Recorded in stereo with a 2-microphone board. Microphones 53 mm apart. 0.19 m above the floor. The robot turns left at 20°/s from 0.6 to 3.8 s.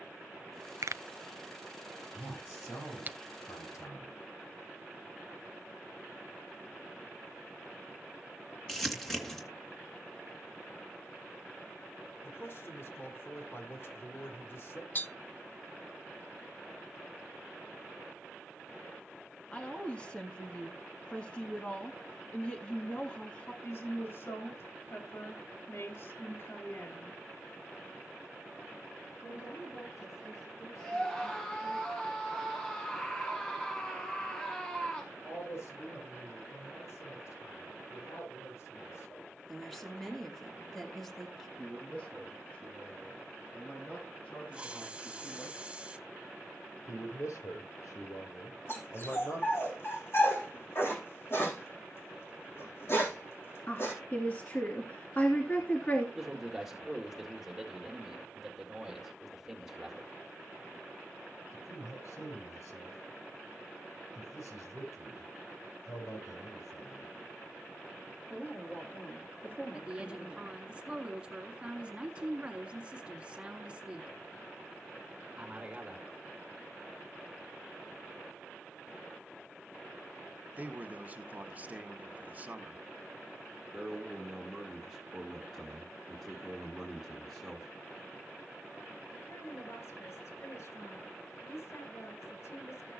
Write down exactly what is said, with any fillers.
Not so, Tom. The question is called forth by which of the Lord he just said. I always send for you, if I see you at all, and yet you know how hot easily with salt, pepper, mace, and cayenne. All this willingly in an excellent time, without words to insult. There are so many of them that as they... You would miss her, she went on, and might not charge at the house be too lightly. He would miss her, she went on, and might not... Ah, it is true. I regret the great... Little did I suppose that he was a deadly enemy, and that the noise was the famous ratter. I couldn't help saying to myself, if this is victory, how about that other fellow? The latter walked on, the former... At the edge of the pond, the slow little turtle found his nineteen brothers and sisters sound asleep. Amargada. They were those who thought of staying here for the summer. Beryl will now murder this poor reptile and take all the money to himself. The curtain of Osprey is pretty strong. These scent relics of two Liscard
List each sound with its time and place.
0.8 s a pop: 80° right, 0.5 m; by 3.1 s 35° right (ahead or behind), 0.5 m
2.1 s a man speaking: 110° left, 8.5 m; by 4.1 s 75° left, 8.5 m
8.7 s crumpling: 5° left (ahead or behind), 3 m
12.2 s a man speaking: 50° left (ahead or behind), 2.5 m
14.9 s tapping: 40° left (ahead or behind), 1.1 m
19.5 s a woman speaking: 25° left (ahead or behind), 1.9 m
23.6 s a woman speaking: 50° left (ahead or behind), 4 m
29.2 s a woman speaking: 80° left, 5 m
30.8 s a scream: 20° left (ahead or behind), 4.5 m
35.2 s a man speaking: 70° left (ahead or behind), 7 m
39.5 s a woman speaking: 5° left (ahead or behind), 2.5 m
41.6 s a man speaking: 30° left (ahead or behind), 5.5 m
44.5 s a hiss: 25° right (ahead or behind), 0.9 m
46.9 s a man speaking: 75° left (ahead or behind), 5.5 m
48.7 s a dog barking: 50° left (ahead or behind), 3.5 m
53.7 s a woman speaking: 35° left (ahead or behind), 2.5 m
56.1 s a man speaking: 5° right (ahead or behind), 4 m
61.5 s a man speaking: 75° left (ahead or behind), 5 m
68.3 s a woman speaking: 40° left (ahead or behind), 4 m
69.7 s a woman speaking: 20° right (ahead or behind), 1.9 m
75.4 s a man speaking: 25° right (ahead or behind), 1.9 m
80.6 s a man speaking: 35° right (ahead or behind), 1.3 m
83.7 s a man speaking: centre (ahead or behind), 2 m
89.1 s a woman speaking: 65° left (ahead or behind), 3 m